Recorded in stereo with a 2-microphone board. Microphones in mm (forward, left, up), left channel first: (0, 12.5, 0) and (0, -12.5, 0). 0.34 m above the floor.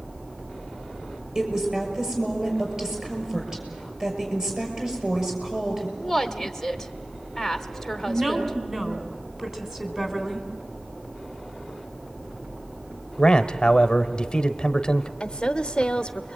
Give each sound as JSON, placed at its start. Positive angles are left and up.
{"t": 1.4, "sound": "a woman speaking", "side_deg": -25, "distance_m": 6.5}
{"t": 6.0, "sound": "a woman speaking", "side_deg": 5, "distance_m": 1.2}
{"t": 8.1, "sound": "a woman speaking", "side_deg": -20, "distance_m": 3.5}
{"t": 13.2, "sound": "a man speaking", "side_deg": 35, "distance_m": 1.1}
{"t": 15.2, "sound": "a woman speaking", "side_deg": 25, "distance_m": 0.9}